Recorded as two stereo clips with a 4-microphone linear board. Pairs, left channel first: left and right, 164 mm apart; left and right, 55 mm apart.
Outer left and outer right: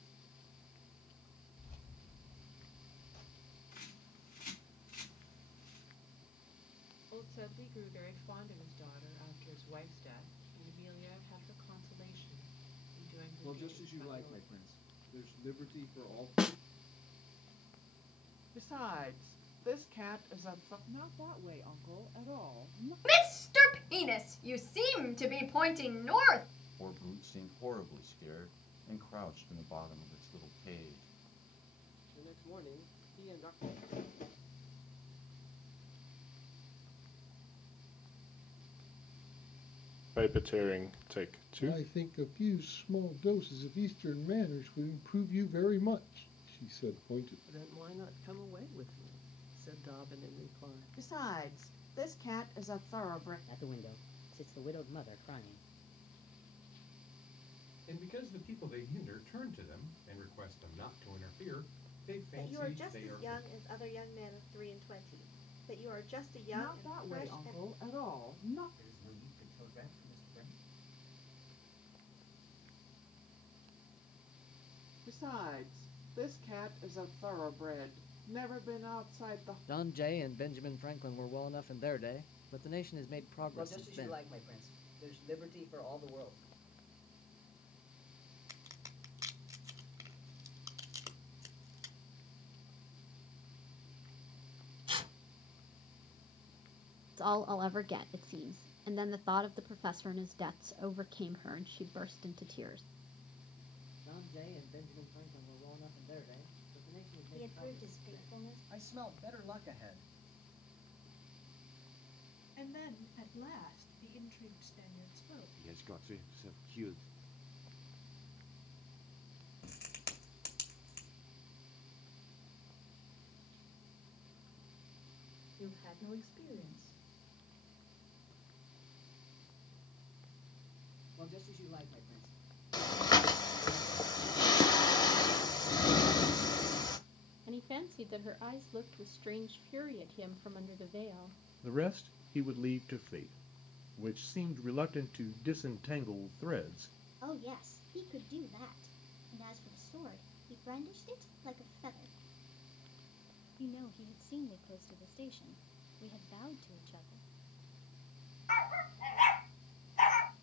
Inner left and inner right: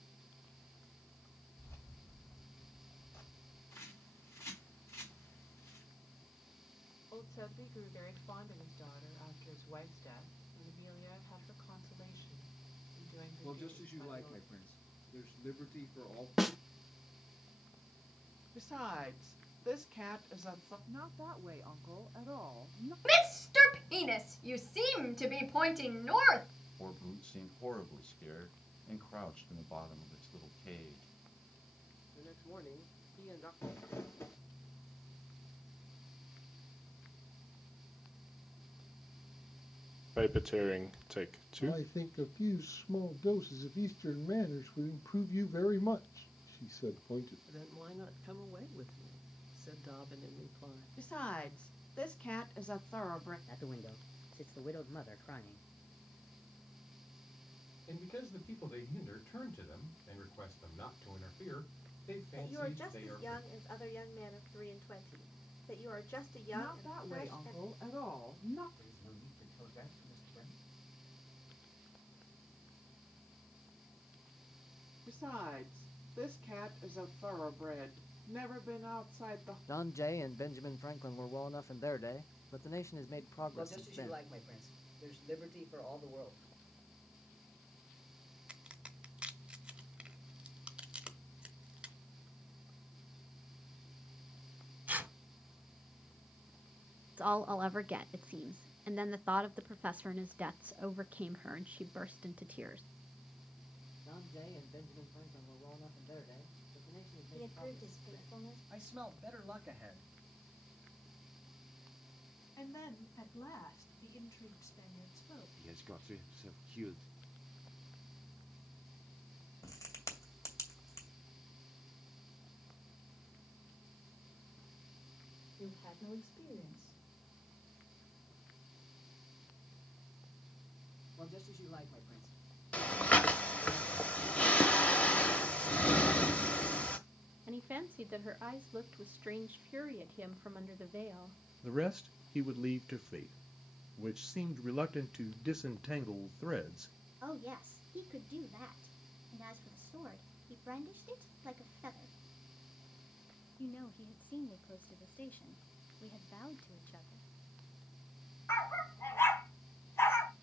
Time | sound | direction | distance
1.6 | keys jangling | 50° left (ahead or behind) | 5 m
3.7 | a bird | 55° left (ahead or behind) | 4 m
7.1 | a woman speaking | 75° left (ahead or behind) | 2.5 m
13.4 | a man speaking | 30° left (ahead or behind) | 3 m
16.4 | a snare drum | 5° right (ahead or behind) | 0.5 m
18.6 | a woman speaking | 10° right (ahead or behind) | 1.6 m
20.9 | a woman speaking | 45° right (ahead or behind) | 0.6 m
23.1 | a shout | centre (ahead or behind) | 1.0 m
26.8 | a man speaking | 20° left (ahead or behind) | 1.4 m
32.1 | a man speaking | 35° left (ahead or behind) | 1.5 m
33.6 | crumpling | 50° left (ahead or behind) | 1.4 m
40.2 | tearing paper | 10° right (ahead or behind) | 0.6 m
41.6 | a man speaking | 80° left | 1.1 m
47.5 | a woman speaking | 10° right (ahead or behind) | 1.2 m
51.0 | a woman speaking | 20° left (ahead or behind) | 1.5 m
53.5 | a man speaking | 35° left (ahead or behind) | 0.5 m
57.9 | a man speaking | 55° left (ahead or behind) | 3.5 m
62.4 | a woman speaking | 45° left (ahead or behind) | 2.5 m
66.5 | a woman speaking | 10° left (ahead or behind) | 1.5 m
68.8 | a man speaking | 85° left | 2.5 m
75.1 | a woman speaking | 20° right (ahead or behind) | 1.9 m
79.7 | a man speaking | 65° left (ahead or behind) | 0.5 m
83.6 | a man speaking | centre (ahead or behind) | 2.5 m
88.5 | a crack | 20° right (ahead or behind) | 1.0 m
94.9 | tearing paper | 30° right (ahead or behind) | 1.0 m
97.2 | a woman speaking | 25° right (ahead or behind) | 0.7 m
104.0 | a man speaking | 55° left (ahead or behind) | 3 m
107.3 | a woman speaking | 55° left (ahead or behind) | 3.5 m
108.7 | a man speaking | 15° right (ahead or behind) | 2.5 m
112.6 | a woman speaking | 85° left | 2.5 m
115.6 | a man speaking | 10° right (ahead or behind) | 0.6 m
119.6 | a crack | 75° left (ahead or behind) | 2.5 m
125.6 | a woman speaking | 55° left (ahead or behind) | 4.5 m
131.2 | a man speaking | 65° left (ahead or behind) | 3.5 m
132.7 | breathing | 25° left (ahead or behind) | 1.1 m
137.5 | a woman speaking | 30° right (ahead or behind) | 1.3 m
141.6 | a man speaking | 10° right (ahead or behind) | 0.7 m
147.2 | a woman speaking | 30° right (ahead or behind) | 1.8 m
153.6 | a woman speaking | 35° left (ahead or behind) | 0.8 m
158.5 | a dog barking | 50° left (ahead or behind) | 1.4 m